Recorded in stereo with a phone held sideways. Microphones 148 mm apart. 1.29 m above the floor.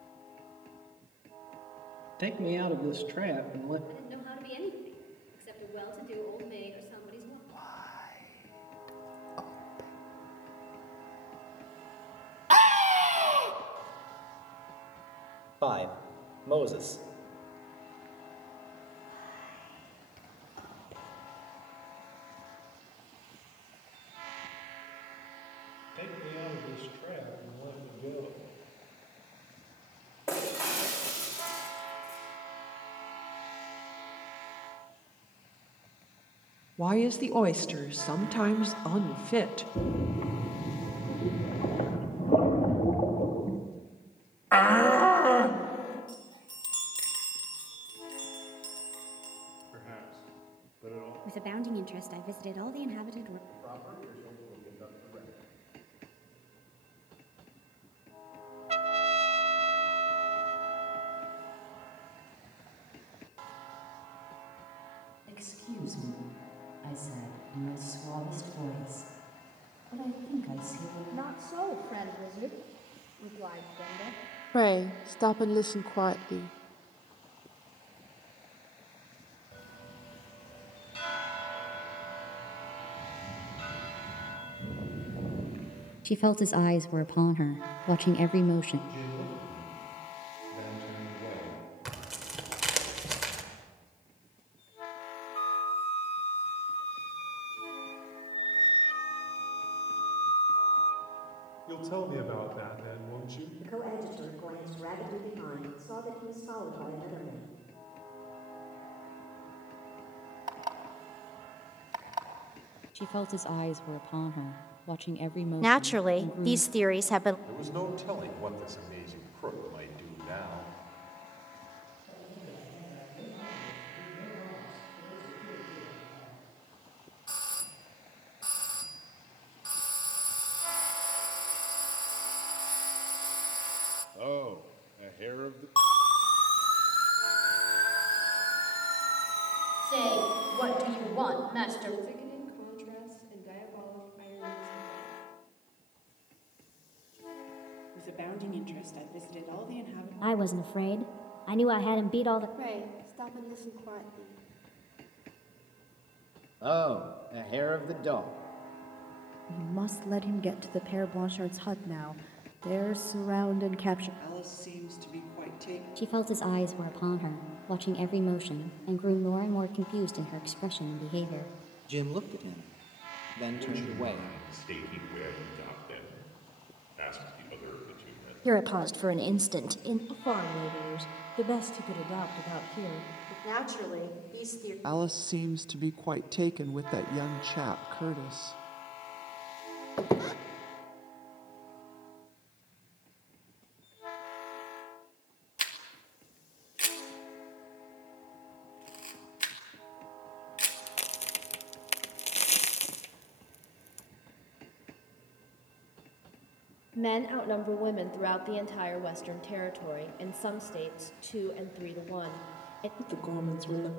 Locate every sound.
2.2 s a man speaking: 85° right, 1.5 m
3.9 s a woman speaking: 65° left (ahead or behind), 4 m
7.5 s whispering: 20° left (ahead or behind), 0.8 m
12.5 s a scream: 55° right (ahead or behind), 1.7 m
15.6 s a man speaking: 40° right (ahead or behind), 1.9 m
19.1 s whispering: 75° left (ahead or behind), 4.5 m
25.9 s a man speaking: 60° left (ahead or behind), 6.5 m
30.3 s breaking glass: 20° left (ahead or behind), 9 m
36.8 s a woman speaking: 10° left (ahead or behind), 1.5 m
39.8 s a splash: 50° left (ahead or behind), 2 m
44.5 s a shout: 15° left (ahead or behind), 2.5 m
46.1 s a chime: 30° left (ahead or behind), 5 m
49.7 s a man speaking: centre (ahead or behind), 3.5 m
51.2 s a woman speaking: 80° right, 1.1 m
53.5 s a man speaking: 15° right (ahead or behind), 5.5 m
58.7 s a trumpet: 45° right (ahead or behind), 0.5 m
65.3 s a woman speaking: 15° left (ahead or behind), 8 m
71.1 s a woman speaking: 30° right (ahead or behind), 2 m
74.5 s a woman speaking: 30° left (ahead or behind), 0.5 m
79.5 s a bell: 40° left (ahead or behind), 7.5 m
86.0 s a woman speaking: 65° left (ahead or behind), 0.6 m
88.9 s a man speaking: 80° left, 6.5 m
91.8 s tearing paper: centre (ahead or behind), 4 m
95.3 s a flute: 45° left (ahead or behind), 2.5 m
101.7 s a man speaking: 30° left (ahead or behind), 4 m
103.6 s a woman speaking: 25° left (ahead or behind), 5 m
110.5 s an alarm clock: 30° right (ahead or behind), 4 m
113.0 s a woman speaking: 45° left (ahead or behind), 0.7 m
115.6 s a woman speaking: centre (ahead or behind), 0.5 m
117.5 s a man speaking: 25° right (ahead or behind), 4.5 m
122.1 s a man speaking: 60° left (ahead or behind), 8 m
127.3 s a doorbell: 30° left (ahead or behind), 1.1 m
134.2 s a man speaking: 60° right (ahead or behind), 0.9 m
135.8 s a siren: 35° left (ahead or behind), 9.5 m; by 140.7 s 50° left (ahead or behind), 7.5 m
139.8 s a woman speaking: 5° right (ahead or behind), 4.5 m
142.0 s a woman speaking: 80° left, 5.5 m
147.9 s a woman speaking: 60° left (ahead or behind), 3.5 m
150.2 s a woman speaking: 35° left (ahead or behind), 0.6 m
152.6 s a woman speaking: 35° right (ahead or behind), 3 m
156.6 s a man speaking: 35° right (ahead or behind), 1.0 m
159.5 s a woman speaking: 15° right (ahead or behind), 1.2 m
164.2 s a woman speaking: 85° left, 3.5 m
166.0 s a woman speaking: 40° left (ahead or behind), 1.4 m
171.9 s a man speaking: 45° right (ahead or behind), 1.3 m
173.5 s a man speaking: 85° left, 6 m
178.4 s a woman speaking: 30° right (ahead or behind), 0.9 m
180.1 s a woman speaking: 35° left (ahead or behind), 2 m
183.4 s a woman speaking: 25° left (ahead or behind), 4 m
184.8 s a woman speaking: 30° right (ahead or behind), 0.5 m
190.0 s a squeak: 25° left (ahead or behind), 0.7 m
195.6 s a camera shutter: 60° left (ahead or behind), 2 m
200.9 s a crack: 45° left (ahead or behind), 0.7 m
206.9 s a woman speaking: 55° left (ahead or behind), 1.7 m
213.0 s a woman speaking: 40° left (ahead or behind), 2.5 m